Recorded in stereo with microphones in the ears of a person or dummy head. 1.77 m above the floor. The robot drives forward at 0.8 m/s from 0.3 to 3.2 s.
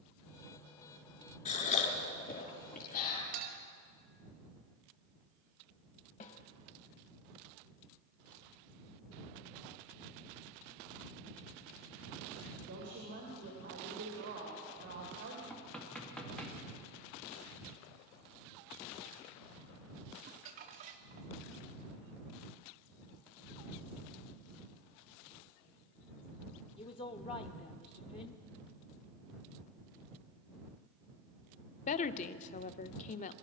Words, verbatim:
Though she runs with my little girl, but I'll tell you. You was all right there, Mister Finn. Better days, however, came at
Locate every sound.
1.4 s a gasp: 40° left (ahead or behind), 5.5 m; by 3.2 s 55° left (ahead or behind), 4.5 m
3.3 s a clink: 45° right (ahead or behind), 1.0 m
6.2 s a snare drum: 45° left (ahead or behind), 1.6 m
12.7 s a woman speaking: 55° right (ahead or behind), 3 m
15.5 s knocking: 5° left (ahead or behind), 1.8 m
20.3 s crumpling: 40° right (ahead or behind), 0.8 m
26.8 s a woman speaking: 30° left (ahead or behind), 0.7 m
31.9 s a woman speaking: 45° left (ahead or behind), 0.7 m